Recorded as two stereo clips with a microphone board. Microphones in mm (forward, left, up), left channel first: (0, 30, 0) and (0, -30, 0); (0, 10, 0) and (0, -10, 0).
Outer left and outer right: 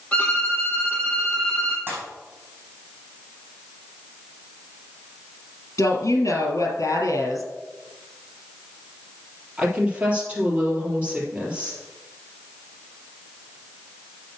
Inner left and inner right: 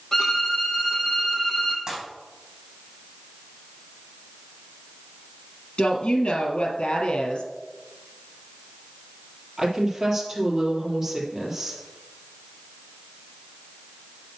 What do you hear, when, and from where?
0.1 s a violin: 20° left (ahead or behind), 2.5 m
1.9 s a pop: 35° right (ahead or behind), 4.5 m
5.8 s a woman speaking: 65° left (ahead or behind), 2.5 m
9.6 s a woman speaking: 20° right (ahead or behind), 3.5 m